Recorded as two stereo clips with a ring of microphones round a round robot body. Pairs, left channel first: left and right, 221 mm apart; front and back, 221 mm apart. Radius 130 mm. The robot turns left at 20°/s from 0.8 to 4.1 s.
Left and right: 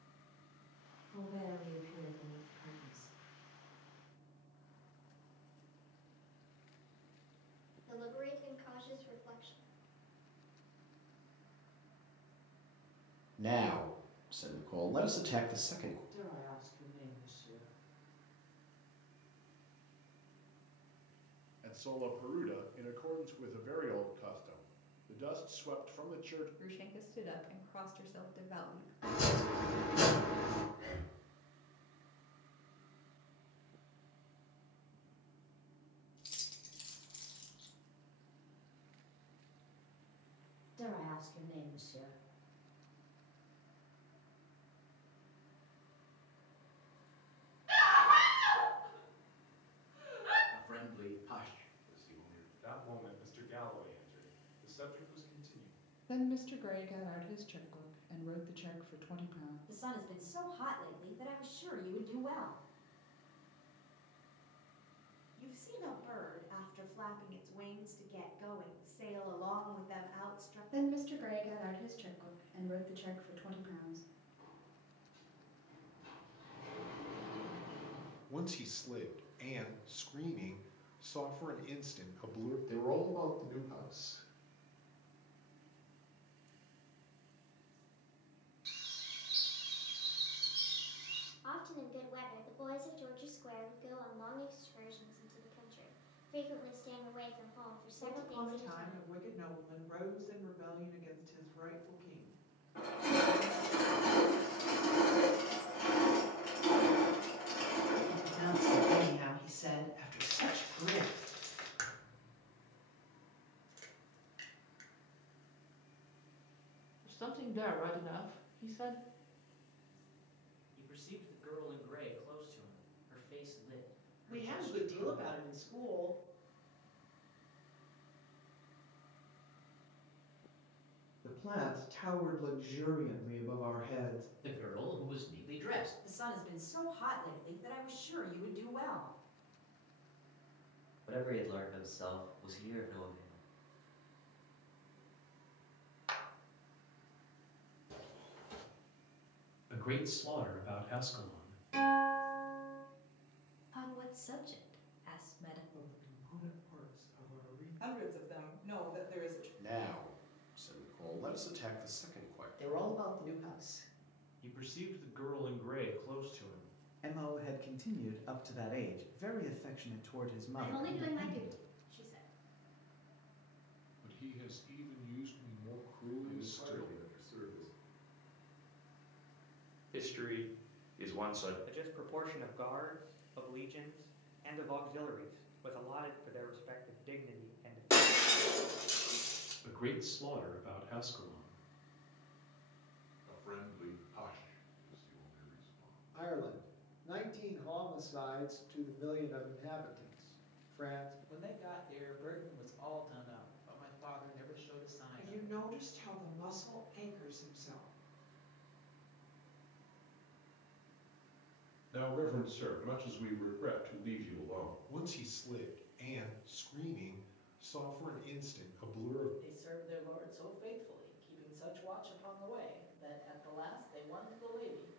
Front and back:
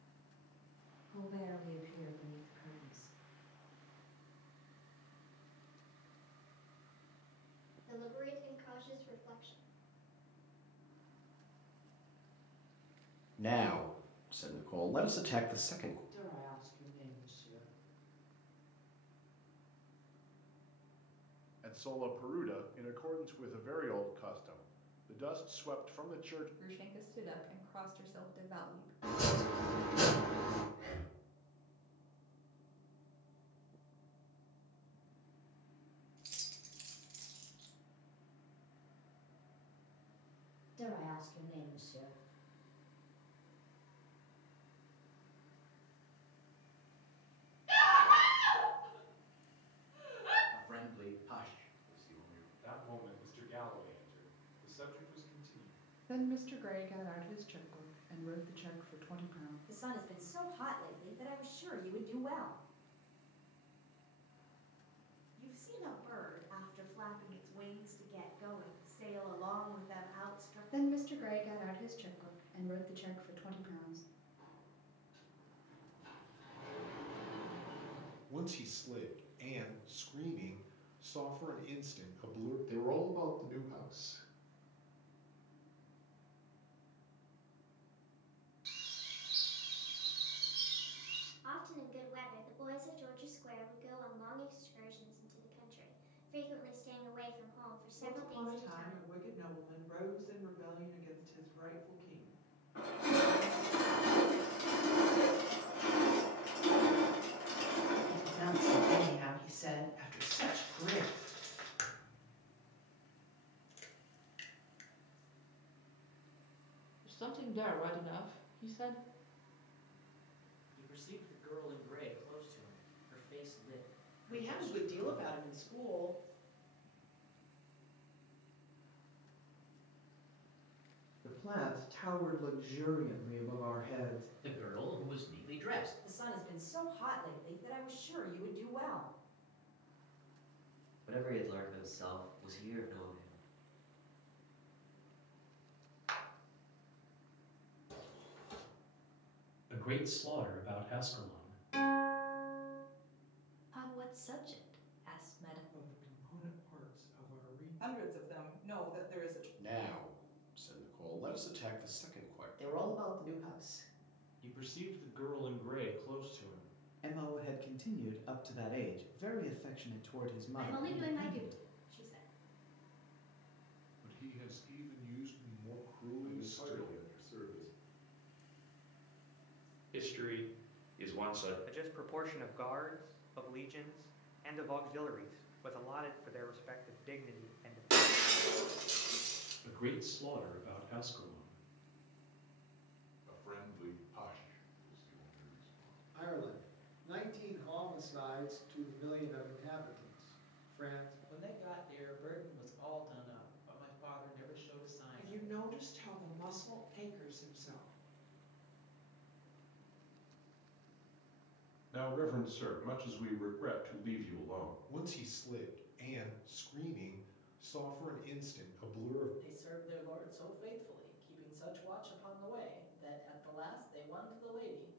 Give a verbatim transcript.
Colbert reappeared beneath the curtains. Deliberate and cautious reflection. Now, said Nicole, let us attack the second. Dare I ask your name, monsieur? At Sola Peruta, in accordance with a very old custom, the dust swept from the church. Grushenka stood up and crossed herself devoutly. Dare I ask your name, monsieur? A friendly hush was the only. That moment, Mister Galloway entered. The subject was continued. Then Mister Gray got out his checkbook and wrote the check for twenty pounds. The sun has been so hot lately that I was sure you would do well. You've seen a bird, after flapping its wings to get going, sail along with them outstretched. Then Mister Gray got out his checkbook and wrote the check for twenty pounds. Once he slid, and, screaming, saw for an instant a blur. They were all about the new house. Often in good weather, the boys of George's Square would go on long excursions into the country, frequently staying away from home for several days at a time. Once upon a time, a wicked nobleman rose in rebellion against his rightful king. Nonsense, anyhow, he said, after such grit. There's something there, right enough, he said. He perceived the girl in gray close to him, her face lit. Her we had a good deal about him in school. The plants towered luxuriantly above our heads. The girl who was neatly dressed. The sun has been so hot lately that I was sure you would do well. Whatever he had learned of himself was here of no avail. A great slaughter about Ascalon. Upon what subject? Asked Madame. Of the component parts of our region. Hundreds of them know that there is a... Now, said Nicole, let us attack the second question. They were all about the new house. He perceived the girl in gray close to him. M O had continued, up to that age, very affectionate toward his mother. I'm only doing my duty, she said. But he has even used me more cruelly still. At your service. History is one such. A just proportion of guards, of legions, and of auxiliaries was allotted for their respective dignity and defense. A great slaughter about Ascalon. A friendly hush was the only response. Ireland, nineteen homicides to the million of inhabitants. France. When they got there, Burton was all done up, but my father never showed a sign. Have you noticed how the muscle anchors himself? Now, Reverend Sir, much as we regret to leave you alone. Once he slid, and, screaming, saw for an instant a blur of... They served their lord so faithfully, keeping such watch upon the way, that at the last they won to the lady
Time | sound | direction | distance
1.1 | a woman speaking | 30° left | 1.5 m
7.9 | a woman speaking | 75° left | 1.3 m
13.4 | a man speaking | 65° right | 0.5 m
16.1 | a woman speaking | 70° left | 2.0 m
21.6 | a man speaking | 100° right | 0.5 m
26.6 | a woman speaking | 125° left | 0.7 m
29.0 | chopping | 65° left | 1.8 m
30.7 | breathing | 160° right | 1.2 m
36.2 | keys jangling | 150° left | 0.6 m
40.8 | a woman speaking | 25° left | 1.2 m
47.7 | a scream | 60° right | 1.4 m
50.5 | a man speaking | 115° left | 1.4 m
52.5 | a man speaking | 65° left | 1.6 m
56.1 | a woman speaking | 110° left | 0.6 m
59.7 | a woman speaking | 120° right | 1.1 m
65.4 | a woman speaking | 125° left | 1.1 m
70.7 | a woman speaking | 35° right | 0.9 m
74.4 | a sliding door | 85° left | 1.7 m
78.3 | a man speaking | 175° left | 0.6 m
82.7 | a man speaking | 155° left | 1.4 m
88.7 | a bird | 135° right | 0.7 m
91.4 | a woman speaking | 150° left | 1.0 m
98.0 | a woman speaking | 20° left | 1.8 m
102.8 | crushing | 40° left | 1.3 m
108.1 | a woman speaking | 85° left | 1.8 m
110.2 | frying | 100° left | 0.9 m
111.8 | a crack | 30° right | 0.5 m
117.0 | a woman speaking | 25° left | 0.7 m
120.8 | a man speaking | straight ahead | 1.2 m
124.3 | a woman speaking | 40° right | 0.9 m
131.2 | a woman speaking | 55° left | 0.6 m
134.4 | a man speaking | 40° left | 1.9 m
136.0 | a woman speaking | 70° left | 1.7 m
141.1 | a man speaking | 150° left | 1.3 m
146.1 | a clap | 155° right | 0.7 m
147.9 | footsteps | 30° right | 1.3 m
149.7 | a man speaking | 55° left | 1.1 m
151.7 | a guitar | 40° right | 1.4 m
153.7 | a woman speaking | 95° left | 0.8 m
155.7 | a man speaking | 65° left | 1.9 m
157.8 | a woman speaking | 135° right | 0.9 m
159.6 | a man speaking | 145° right | 0.8 m
162.6 | a man speaking | 100° left | 1.3 m
164.4 | a man speaking | 25° left | 0.8 m
167.0 | a man speaking | 30° left | 0.6 m
170.6 | a woman speaking | 65° right | 1.7 m
174.0 | a man speaking | 115° left | 0.7 m
176.2 | a man speaking | 60° right | 1.1 m
179.9 | a man speaking | 160° right | 0.8 m
181.7 | a man speaking | 90° right | 0.6 m
187.9 | breaking glass | 170° left | 0.9 m
189.6 | a man speaking | 175° right | 1.5 m
193.3 | a man speaking | 60° left | 1.7 m
196.1 | a man speaking | 165° left | 1.0 m
201.3 | a woman speaking | 15° left | 0.9 m
205.2 | a woman speaking | 35° left | 1.7 m
211.9 | a man speaking | 70° right | 1.7 m
214.9 | a man speaking | 40° left | 0.8 m
219.4 | a man speaking | 5° left | 1.8 m